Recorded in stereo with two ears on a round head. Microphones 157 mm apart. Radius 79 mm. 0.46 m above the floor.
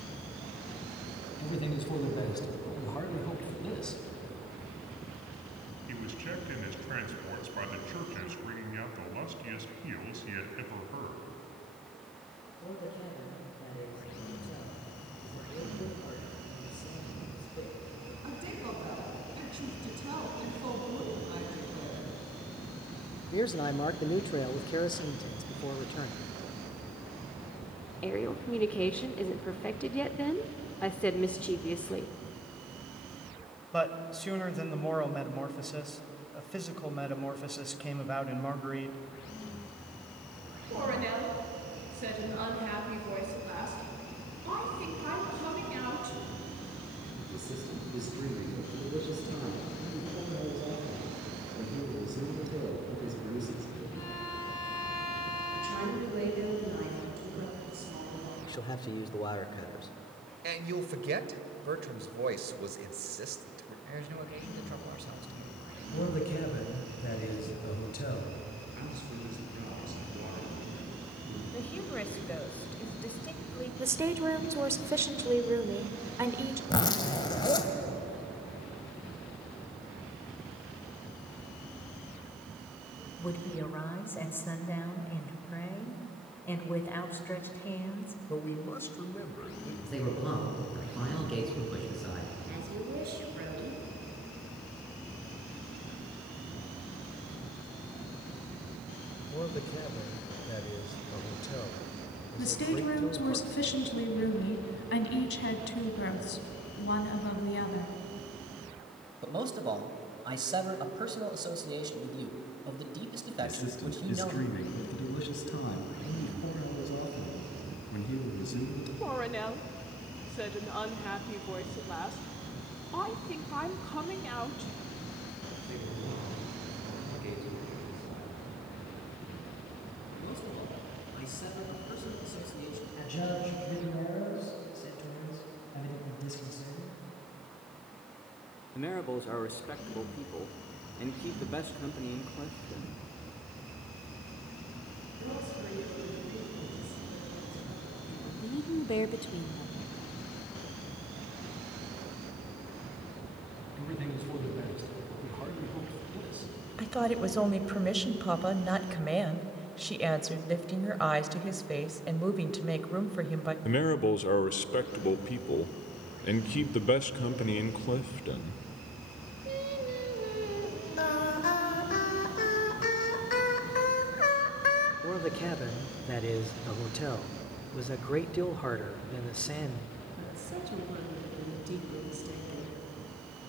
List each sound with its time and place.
1.4 s a man speaking: 35° left (ahead or behind), 4 m; by 4.0 s 5° left (ahead or behind), 4 m
5.9 s a man speaking: 50° right (ahead or behind), 3 m
12.6 s a man speaking: 25° left (ahead or behind), 9.5 m
18.2 s a woman speaking: 30° right (ahead or behind), 4 m
23.3 s a man speaking: 25° left (ahead or behind), 0.9 m
28.0 s a woman speaking: 10° left (ahead or behind), 0.8 m
33.7 s a man speaking: centre (ahead or behind), 2 m
40.7 s a woman speaking: 50° right (ahead or behind), 6.5 m
47.3 s a man speaking: 25° right (ahead or behind), 7.5 m
54.0 s a violin: 15° left (ahead or behind), 6.5 m
55.5 s a woman speaking: 60° right (ahead or behind), 10 m
58.4 s a man speaking: 25° left (ahead or behind), 1.6 m
60.4 s a man speaking: 60° right (ahead or behind), 1.9 m
63.9 s a man speaking: 55° right (ahead or behind), 2.5 m
65.9 s a man speaking: 55° left (ahead or behind), 2.5 m
68.8 s a man speaking: 50° right (ahead or behind), 6.5 m
71.5 s a woman speaking: 10° left (ahead or behind), 2.0 m
73.8 s a woman speaking: 15° right (ahead or behind), 1.5 m
76.7 s a zipper: 25° left (ahead or behind), 2 m
83.2 s a woman speaking: 15° left (ahead or behind), 2 m
88.3 s a man speaking: 15° left (ahead or behind), 2 m
89.8 s a man speaking: 5° left (ahead or behind), 6.5 m
92.5 s a woman speaking: 60° right (ahead or behind), 6.5 m
99.3 s a man speaking: 20° left (ahead or behind), 1.4 m
102.4 s a woman speaking: 70° left (ahead or behind), 3 m
109.2 s a man speaking: 25° right (ahead or behind), 2.5 m
113.4 s a man speaking: 75° left (ahead or behind), 3 m
119.0 s a woman speaking: 5° left (ahead or behind), 0.9 m
125.6 s a man speaking: 60° right (ahead or behind), 9.5 m
130.1 s a man speaking: 50° left (ahead or behind), 4.5 m
133.0 s a man speaking: 45° left (ahead or behind), 3.5 m
138.8 s a man speaking: 10° left (ahead or behind), 1.0 m
145.2 s a woman speaking: 80° right, 9.5 m
148.1 s a woman speaking: 30° left (ahead or behind), 0.8 m
153.8 s a man speaking: 10° right (ahead or behind), 4 m
156.8 s a woman speaking: centre (ahead or behind), 1.7 m
163.7 s a man speaking: 45° left (ahead or behind), 1.0 m
169.4 s singing: 50° right (ahead or behind), 2 m
171.0 s singing: 50° left (ahead or behind), 1.8 m
175.0 s a man speaking: 5° left (ahead or behind), 1.0 m
180.2 s a woman speaking: 40° right (ahead or behind), 4.5 m